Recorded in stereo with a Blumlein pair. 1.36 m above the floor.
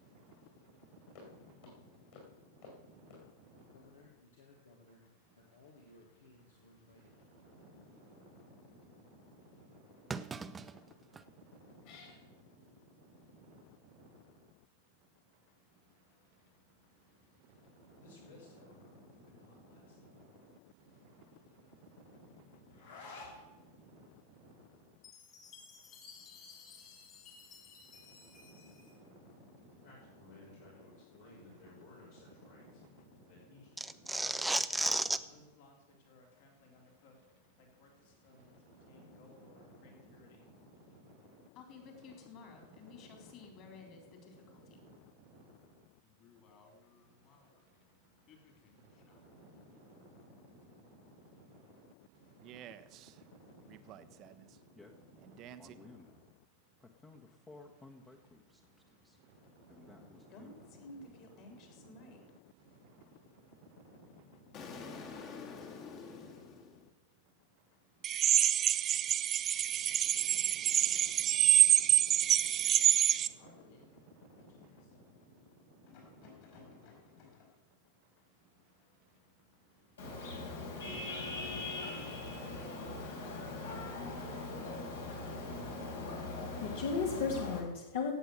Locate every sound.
1.1 s footsteps: 45° left, 5 m
3.7 s a man speaking: 70° left, 2.0 m
10.1 s a clunk: 15° right, 0.6 m
11.8 s a cat meowing: 45° left, 4.5 m
18.0 s a man speaking: 65° left, 5 m
22.7 s a zipper: 60° left, 5.5 m
25.0 s a chime: 35° left, 3 m
29.8 s a man speaking: 65° left, 4.5 m
33.8 s tearing paper: 5° right, 0.6 m
35.3 s a man speaking: 55° left, 3 m
41.5 s a woman speaking: 40° left, 4 m
46.0 s a man speaking: 35° left, 3.5 m
52.4 s a man speaking: 35° right, 0.9 m
54.8 s a man speaking: 15° left, 1.3 m
60.3 s a woman speaking: 45° left, 3.5 m
64.5 s an explosion: 35° left, 2 m
68.0 s a drill: 30° right, 0.6 m
73.4 s a man speaking: 55° left, 5.5 m
75.9 s a rattle: 50° left, 5.5 m
80.0 s a car horn: 65° left, 3.5 m
86.6 s a woman speaking: 60° left, 2.5 m